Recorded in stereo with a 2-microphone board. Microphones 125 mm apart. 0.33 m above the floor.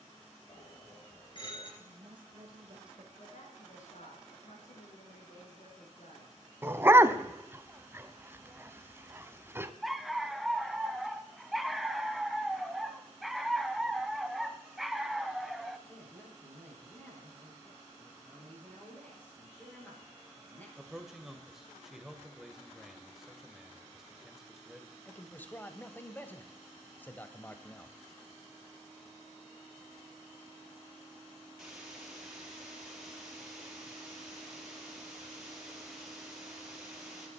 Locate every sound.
0.5 s a bicycle bell: 40° left (ahead or behind), 4.5 m
1.8 s a woman speaking: 45° right (ahead or behind), 2 m
3.2 s a woman speaking: 75° left (ahead or behind), 4 m
6.6 s a dog barking: 20° right (ahead or behind), 0.7 m
9.8 s a dog barking: centre (ahead or behind), 0.9 m
15.9 s a man speaking: 15° left (ahead or behind), 8.5 m
20.8 s a man speaking: 5° right (ahead or behind), 1.6 m
25.1 s a man speaking: 15° left (ahead or behind), 1.4 m
31.6 s a hiss: centre (ahead or behind), 5 m